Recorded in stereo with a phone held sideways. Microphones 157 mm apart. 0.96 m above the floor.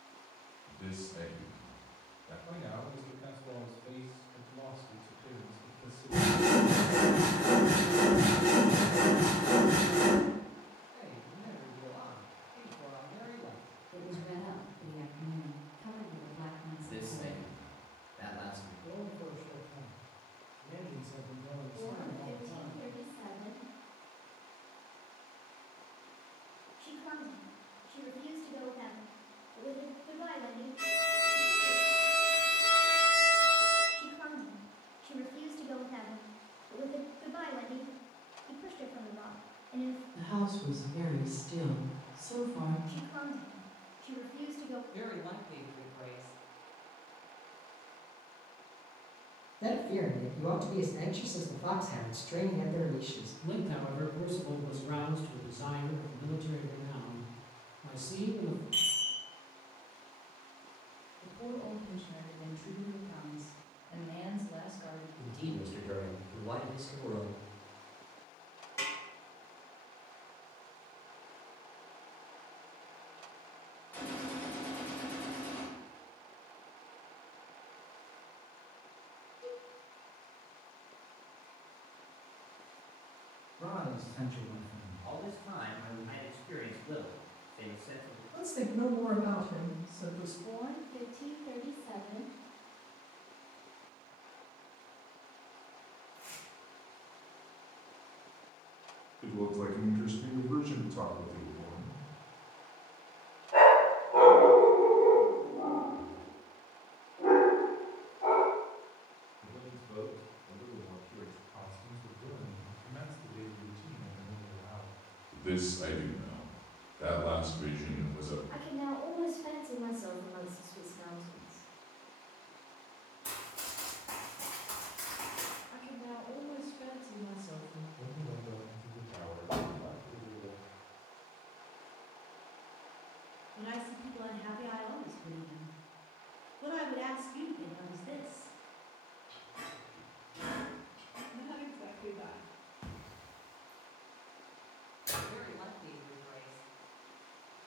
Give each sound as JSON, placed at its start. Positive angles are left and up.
{"t": 0.7, "sound": "a man speaking", "side_deg": 30, "distance_m": 0.6}
{"t": 2.5, "sound": "a man speaking", "side_deg": 30, "distance_m": 1.2}
{"t": 6.1, "sound": "sawing", "side_deg": 60, "distance_m": 1.6}
{"t": 10.9, "sound": "a man speaking", "side_deg": 60, "distance_m": 1.6}
{"t": 13.9, "sound": "a woman speaking", "side_deg": 35, "distance_m": 0.8}
{"t": 16.8, "sound": "a man speaking", "side_deg": 10, "distance_m": 0.7}
{"t": 18.8, "sound": "a man speaking", "side_deg": 55, "distance_m": 1.6}
{"t": 21.7, "sound": "a woman speaking", "side_deg": 60, "distance_m": 1.5}
{"t": 26.8, "sound": "a woman speaking", "side_deg": 35, "distance_m": 0.8}
{"t": 30.8, "sound": "a violin", "side_deg": 35, "distance_m": 1.7}
{"t": 33.9, "sound": "a woman speaking", "side_deg": -5, "distance_m": 0.5}
{"t": 40.1, "sound": "a woman speaking", "side_deg": 25, "distance_m": 1.2}
{"t": 42.9, "sound": "a woman speaking", "side_deg": -25, "distance_m": 0.6}
{"t": 44.9, "sound": "a woman speaking", "side_deg": 40, "distance_m": 0.5}
{"t": 49.6, "sound": "a man speaking", "side_deg": 35, "distance_m": 0.7}
{"t": 53.4, "sound": "a man speaking", "side_deg": 50, "distance_m": 1.0}
{"t": 58.7, "sound": "a chime", "side_deg": 40, "distance_m": 0.8}
{"t": 61.2, "sound": "a woman speaking", "side_deg": 65, "distance_m": 1.3}
{"t": 65.2, "sound": "a man speaking", "side_deg": -5, "distance_m": 0.8}
{"t": 68.8, "sound": "a snare drum", "side_deg": 20, "distance_m": 0.9}
{"t": 73.9, "sound": "a gunshot", "side_deg": 10, "distance_m": 0.6}
{"t": 79.4, "sound": "a cowbell", "side_deg": 35, "distance_m": 0.9}
{"t": 83.6, "sound": "a man speaking", "side_deg": 20, "distance_m": 1.0}
{"t": 85.0, "sound": "a man speaking", "side_deg": 75, "distance_m": 1.3}
{"t": 88.3, "sound": "a woman speaking", "side_deg": -70, "distance_m": 1.0}
{"t": 90.4, "sound": "a woman speaking", "side_deg": 40, "distance_m": 1.1}
{"t": 96.2, "sound": "tearing paper", "side_deg": 10, "distance_m": 0.5}
{"t": 99.2, "sound": "a man speaking", "side_deg": -5, "distance_m": 0.8}
{"t": 103.5, "sound": "a dog barking", "side_deg": 70, "distance_m": 1.6}
{"t": 109.4, "sound": "a man speaking", "side_deg": 20, "distance_m": 0.5}
{"t": 111.5, "sound": "a man speaking", "side_deg": -5, "distance_m": 0.7}
{"t": 115.3, "sound": "a man speaking", "side_deg": -15, "distance_m": 0.9}
{"t": 118.5, "sound": "a woman speaking", "side_deg": 15, "distance_m": 0.8}
{"t": 123.2, "sound": "running footsteps", "side_deg": -35, "distance_m": 1.2}
{"t": 125.7, "sound": "a woman speaking", "side_deg": 45, "distance_m": 0.9}
{"t": 128.0, "sound": "a man speaking", "side_deg": 45, "distance_m": 0.8}
{"t": 129.5, "sound": "a door slam", "side_deg": 45, "distance_m": 1.4}
{"t": 133.6, "sound": "a woman speaking", "side_deg": -50, "distance_m": 0.6}
{"t": 139.3, "sound": "a squeak", "side_deg": 50, "distance_m": 1.4}
{"t": 141.3, "sound": "a woman speaking", "side_deg": -30, "distance_m": 1.2}
{"t": 142.8, "sound": "a splash", "side_deg": 20, "distance_m": 0.5}
{"t": 145.3, "sound": "a woman speaking", "side_deg": 25, "distance_m": 0.6}